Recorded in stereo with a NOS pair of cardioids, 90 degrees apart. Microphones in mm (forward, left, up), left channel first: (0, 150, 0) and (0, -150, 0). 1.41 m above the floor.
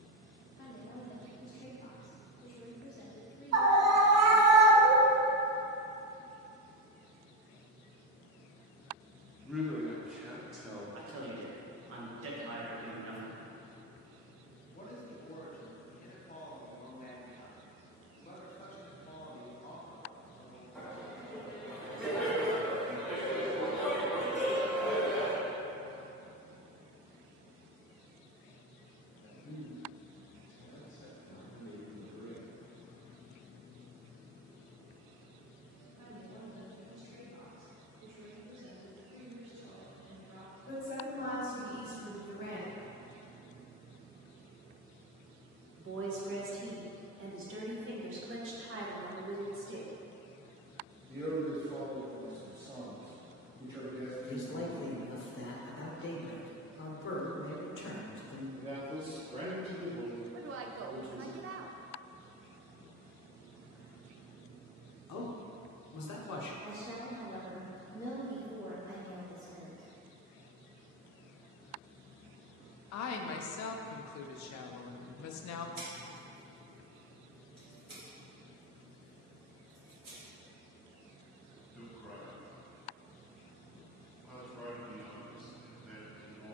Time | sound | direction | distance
0.6 | a woman speaking | 30° left | 0.7 m
3.5 | a scream | 60° right | 0.9 m
9.4 | a man speaking | straight ahead | 0.9 m
10.9 | a man speaking | 50° right | 1.2 m
14.7 | a man speaking | 25° left | 1.1 m
20.8 | laughter | straight ahead | 1.7 m
24.3 | a guitar | 10° right | 1.8 m
29.2 | a man speaking | 40° left | 0.9 m
36.0 | a woman speaking | 70° right | 1.0 m
40.7 | a woman speaking | 30° left | 1.0 m
45.8 | a woman speaking | 45° right | 1.0 m
51.1 | a man speaking | 15° right | 1.8 m
54.2 | a man speaking | 40° left | 0.8 m
58.5 | a man speaking | 20° right | 1.2 m
60.3 | a woman speaking | 50° right | 0.5 m
65.1 | a man speaking | 70° left | 0.8 m
66.6 | a woman speaking | 10° right | 1.6 m
72.9 | a woman speaking | 70° left | 0.5 m
75.8 | scissors | 65° right | 1.9 m
81.7 | a man speaking | straight ahead | 1.5 m